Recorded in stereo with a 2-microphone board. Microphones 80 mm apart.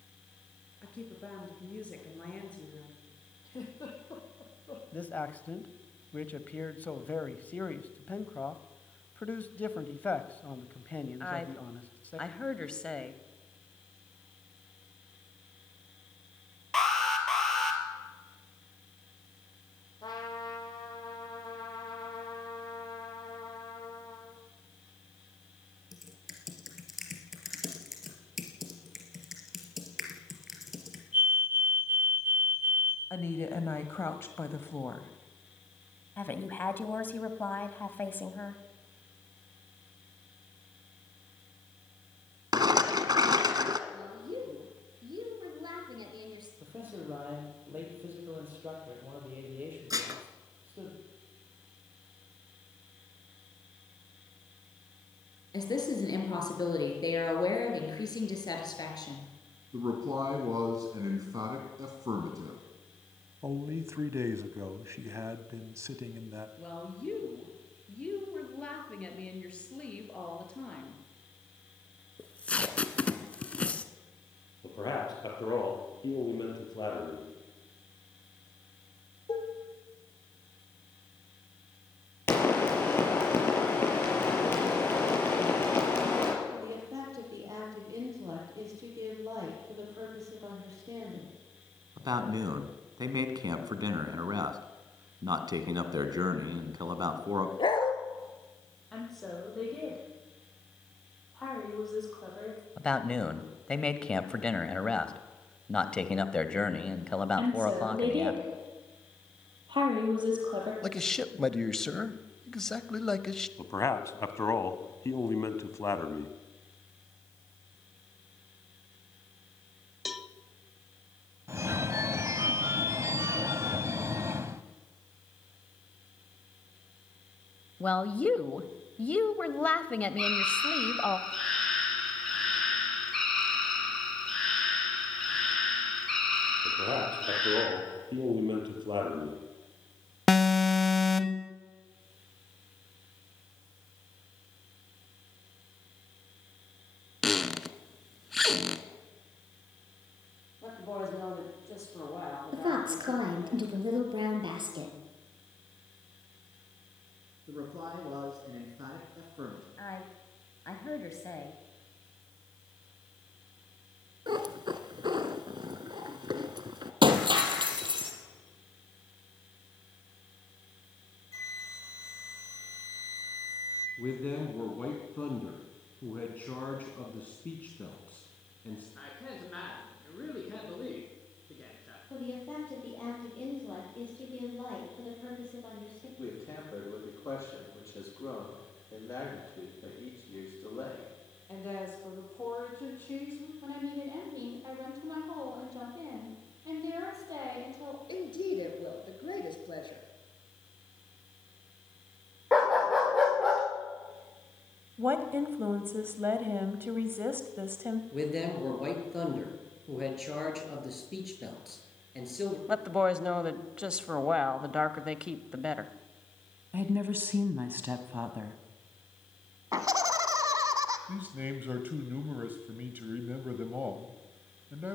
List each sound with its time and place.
0.8 s a woman speaking: 15° left (ahead or behind), 5 m
3.5 s a giggle: 45° left (ahead or behind), 5 m
4.9 s a man speaking: 20° left (ahead or behind), 1.1 m
11.2 s a woman speaking: 10° left (ahead or behind), 1.2 m
16.7 s an alarm: 5° left (ahead or behind), 4 m
20.0 s a trumpet: 60° left (ahead or behind), 4 m
25.9 s typing on a keyboard: centre (ahead or behind), 3.5 m
31.1 s a fire alarm: 15° right (ahead or behind), 8.5 m
33.1 s a woman speaking: 30° left (ahead or behind), 1.2 m
36.2 s a woman speaking: 25° left (ahead or behind), 1.7 m
42.5 s a rattle: 60° right (ahead or behind), 1.4 m
43.9 s a woman speaking: 60° right (ahead or behind), 5.5 m
46.6 s a man speaking: 25° right (ahead or behind), 7 m
49.9 s dishes clattering: 50° right (ahead or behind), 2.0 m
55.5 s a woman speaking: 55° left (ahead or behind), 5 m
59.7 s a man speaking: 50° right (ahead or behind), 2.5 m
63.4 s a man speaking: 35° right (ahead or behind), 1.4 m
66.6 s a woman speaking: 15° left (ahead or behind), 4.5 m
72.2 s tape being pulled: 15° left (ahead or behind), 1.4 m
74.6 s a man speaking: 55° left (ahead or behind), 6.5 m
79.3 s dishes clattering: 50° left (ahead or behind), 4.5 m
82.3 s a pop: 30° left (ahead or behind), 6 m
86.5 s a woman speaking: 40° right (ahead or behind), 8.5 m
92.0 s a man speaking: 55° right (ahead or behind), 2 m
97.6 s a dog barking: 80° left, 2 m
98.9 s a woman speaking: 5° left (ahead or behind), 10 m
102.8 s a man speaking: 10° left (ahead or behind), 1.2 m
107.4 s a woman speaking: 75° right (ahead or behind), 6.5 m
110.8 s a man speaking: 5° left (ahead or behind), 1.0 m
113.6 s a man speaking: 35° left (ahead or behind), 1.4 m
120.0 s a cowbell: centre (ahead or behind), 1.3 m
121.5 s a phone ringing: 35° right (ahead or behind), 0.7 m
127.8 s a woman speaking: 15° left (ahead or behind), 0.9 m
130.2 s a scream: 10° left (ahead or behind), 9.5 m
136.6 s a man speaking: 75° right (ahead or behind), 5.5 m
140.3 s an alarm: centre (ahead or behind), 0.8 m
147.2 s a squeak: centre (ahead or behind), 0.8 m
150.6 s a woman speaking: 35° left (ahead or behind), 8 m
152.5 s a woman speaking: 80° right, 4.5 m
157.5 s a man speaking: 55° right (ahead or behind), 3.5 m
159.8 s a woman speaking: 40° left (ahead or behind), 1.7 m
164.3 s a cat meowing: 70° right (ahead or behind), 1.4 m
167.0 s breaking glass: 80° right, 3 m
171.3 s a flute: 45° left (ahead or behind), 1.6 m
174.0 s a man speaking: 20° left (ahead or behind), 3 m
178.9 s a man speaking: 10° left (ahead or behind), 4.5 m
182.1 s a woman speaking: 20° left (ahead or behind), 8.5 m
186.2 s a man speaking: 40° left (ahead or behind), 8.5 m
191.5 s a woman speaking: 25° left (ahead or behind), 7 m
193.6 s a woman speaking: 45° right (ahead or behind), 8 m
198.1 s a woman speaking: 75° left (ahead or behind), 4.5 m
202.5 s a dog barking: 5° right (ahead or behind), 6 m
205.0 s a woman speaking: 30° right (ahead or behind), 1.6 m
208.1 s a man speaking: centre (ahead or behind), 6 m
212.7 s a woman speaking: 15° right (ahead or behind), 1.1 m
216.7 s a woman speaking: 25° right (ahead or behind), 1.4 m
219.7 s laughter: 45° right (ahead or behind), 1.8 m
221.1 s a man speaking: 25° right (ahead or behind), 1.5 m